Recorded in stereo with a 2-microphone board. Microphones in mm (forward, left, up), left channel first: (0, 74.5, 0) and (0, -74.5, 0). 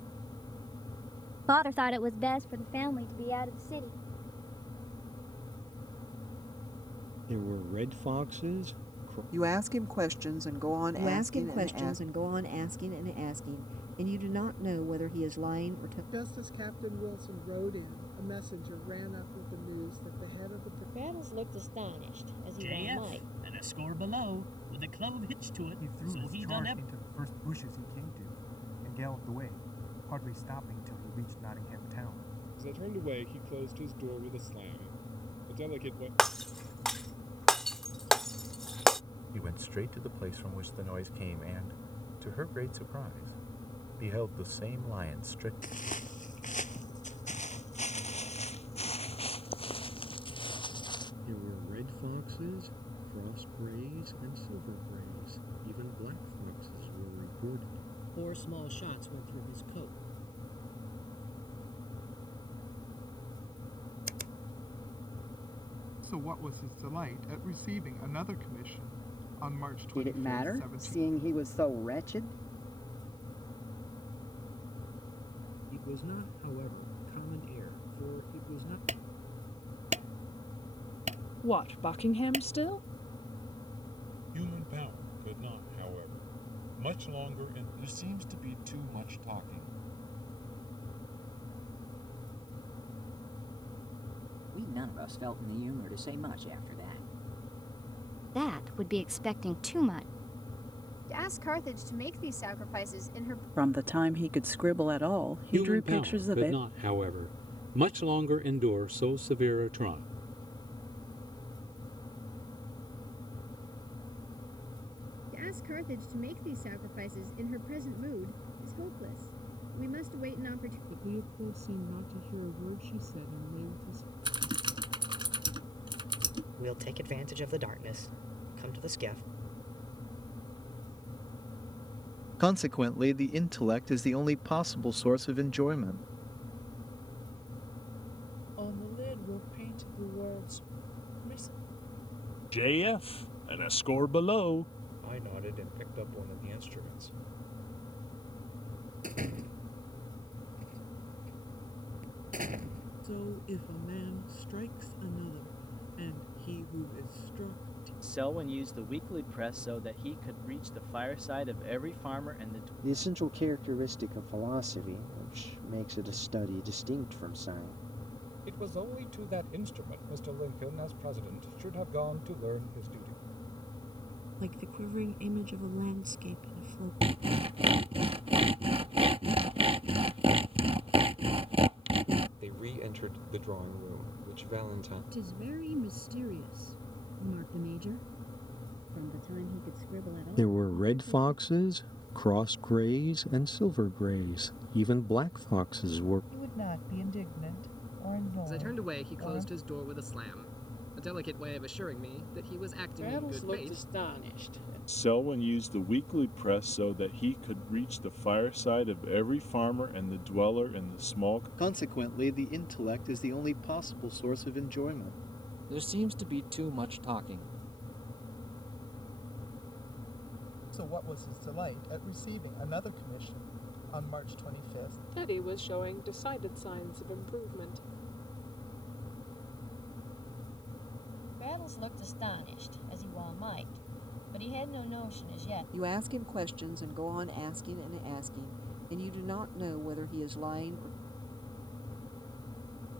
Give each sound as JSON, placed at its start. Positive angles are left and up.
{"t": 1.5, "sound": "a woman speaking", "side_deg": -20}
{"t": 7.3, "sound": "a man speaking", "side_deg": -55}
{"t": 9.3, "sound": "a woman speaking", "side_deg": -20}
{"t": 11.0, "sound": "a woman speaking", "side_deg": -60}
{"t": 16.1, "sound": "a woman speaking", "side_deg": -30}
{"t": 20.9, "sound": "a woman speaking", "side_deg": -55}
{"t": 22.6, "sound": "a man speaking", "side_deg": -70}
{"t": 25.8, "sound": "a man speaking", "side_deg": 20}
{"t": 32.6, "sound": "a man speaking", "side_deg": -60}
{"t": 36.2, "sound": "breaking glass", "side_deg": 5}
{"t": 39.3, "sound": "a man speaking", "side_deg": -15}
{"t": 45.6, "sound": "footsteps", "side_deg": 65}
{"t": 51.3, "sound": "a man speaking", "side_deg": -80}
{"t": 58.2, "sound": "a man speaking", "side_deg": 55}
{"t": 64.1, "sound": "a finger snap", "side_deg": -80}
{"t": 66.0, "sound": "a woman speaking", "side_deg": -10}
{"t": 70.0, "sound": "a woman speaking", "side_deg": 20}
{"t": 75.7, "sound": "a man speaking", "side_deg": 75}
{"t": 78.9, "sound": "a clunk", "side_deg": -50}
{"t": 81.4, "sound": "a woman speaking", "side_deg": 45}
{"t": 84.3, "sound": "a man speaking", "side_deg": -65}
{"t": 87.8, "sound": "a man speaking", "side_deg": -70}
{"t": 94.5, "sound": "a man speaking", "side_deg": -30}
{"t": 98.3, "sound": "a woman speaking", "side_deg": 0}
{"t": 101.1, "sound": "a woman speaking", "side_deg": 20}
{"t": 103.6, "sound": "a woman speaking", "side_deg": -15}
{"t": 105.5, "sound": "a man speaking", "side_deg": -65}
{"t": 115.3, "sound": "a woman speaking", "side_deg": -75}
{"t": 120.9, "sound": "a woman speaking", "side_deg": -50}
{"t": 124.2, "sound": "typing on a keyboard", "side_deg": -35}
{"t": 126.6, "sound": "a man speaking", "side_deg": -70}
{"t": 132.4, "sound": "a man speaking", "side_deg": 0}
{"t": 138.6, "sound": "a woman speaking", "side_deg": 70}
{"t": 142.5, "sound": "a man speaking", "side_deg": 40}
{"t": 145.0, "sound": "a man speaking", "side_deg": -65}
{"t": 149.0, "sound": "a door slam", "side_deg": -65}
{"t": 153.0, "sound": "a woman speaking", "side_deg": 65}
{"t": 158.0, "sound": "a man speaking", "side_deg": -5}
{"t": 162.8, "sound": "a man speaking", "side_deg": -45}
{"t": 168.5, "sound": "a man speaking", "side_deg": -60}
{"t": 174.4, "sound": "a woman speaking", "side_deg": -60}
{"t": 177.0, "sound": "sawing", "side_deg": -40}
{"t": 182.4, "sound": "a man speaking", "side_deg": -50}
{"t": 185.1, "sound": "a woman speaking", "side_deg": -80}
{"t": 188.9, "sound": "a woman speaking", "side_deg": -65}
{"t": 190.4, "sound": "a man speaking", "side_deg": 30}
{"t": 196.3, "sound": "a woman speaking", "side_deg": 65}
{"t": 198.5, "sound": "a man speaking", "side_deg": -5}
{"t": 203.0, "sound": "a woman speaking", "side_deg": 60}
{"t": 204.9, "sound": "a man speaking", "side_deg": 45}
{"t": 211.6, "sound": "a man speaking", "side_deg": 65}
{"t": 215.7, "sound": "a man speaking", "side_deg": -40}
{"t": 220.7, "sound": "a woman speaking", "side_deg": 35}
{"t": 225.1, "sound": "a woman speaking", "side_deg": 40}
{"t": 231.4, "sound": "a woman speaking", "side_deg": 45}
{"t": 235.7, "sound": "a woman speaking", "side_deg": -35}